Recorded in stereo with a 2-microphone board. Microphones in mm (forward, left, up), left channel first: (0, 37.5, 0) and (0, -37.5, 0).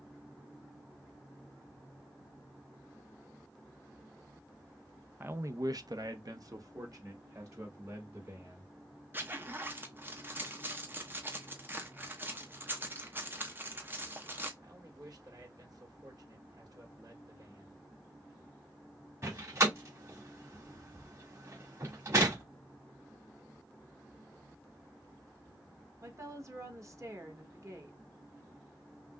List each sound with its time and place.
5.2 s a man speaking: 30° right (ahead or behind), 0.6 m; by 8.7 s 40° right (ahead or behind), 3 m
9.1 s a zipper: 30° right (ahead or behind), 0.8 m
14.6 s a man speaking: 55° right (ahead or behind), 2 m
19.2 s a door slam: 40° right (ahead or behind), 2 m
26.0 s a woman speaking: 40° right (ahead or behind), 1.1 m